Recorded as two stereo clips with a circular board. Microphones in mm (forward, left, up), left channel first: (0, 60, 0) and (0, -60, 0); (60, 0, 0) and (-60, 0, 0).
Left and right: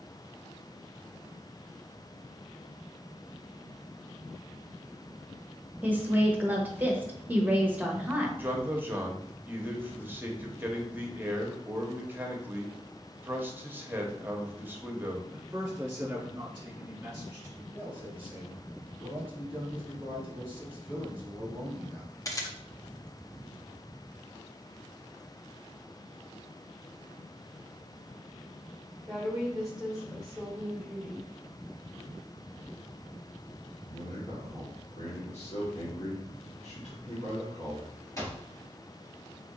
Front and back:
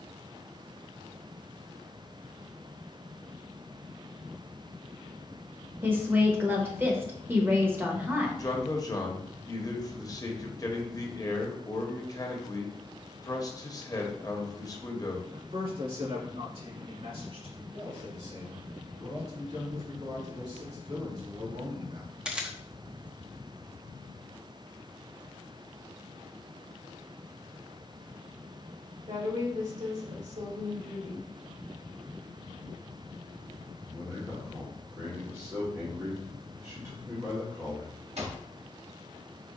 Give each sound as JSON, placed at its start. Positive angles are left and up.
{"t": 5.8, "sound": "a woman speaking", "azimuth_deg": -140, "distance_m": 0.8}
{"t": 8.4, "sound": "a man speaking", "azimuth_deg": -30, "distance_m": 0.8}
{"t": 15.3, "sound": "a man speaking", "azimuth_deg": -155, "distance_m": 2.0}
{"t": 17.7, "sound": "a man speaking", "azimuth_deg": -165, "distance_m": 1.8}
{"t": 22.2, "sound": "a camera shutter", "azimuth_deg": 105, "distance_m": 0.6}
{"t": 29.1, "sound": "a woman speaking", "azimuth_deg": 180, "distance_m": 2.0}
{"t": 33.9, "sound": "a man speaking", "azimuth_deg": 115, "distance_m": 1.3}
{"t": 38.2, "sound": "an alarm clock", "azimuth_deg": 155, "distance_m": 1.2}